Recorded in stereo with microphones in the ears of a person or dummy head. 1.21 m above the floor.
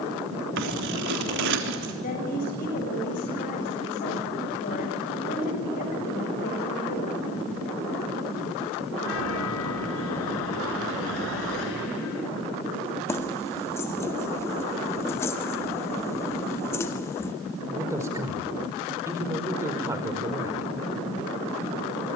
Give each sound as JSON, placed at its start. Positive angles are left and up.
{"t": 0.6, "sound": "scissors", "side_deg": -65, "distance_m": 3.5}
{"t": 2.0, "sound": "a woman speaking", "side_deg": 45, "distance_m": 7.5}
{"t": 9.0, "sound": "a chime", "side_deg": 80, "distance_m": 8.0}
{"t": 13.1, "sound": "keys jangling", "side_deg": 15, "distance_m": 1.5}
{"t": 17.7, "sound": "a man speaking", "side_deg": -15, "distance_m": 4.5}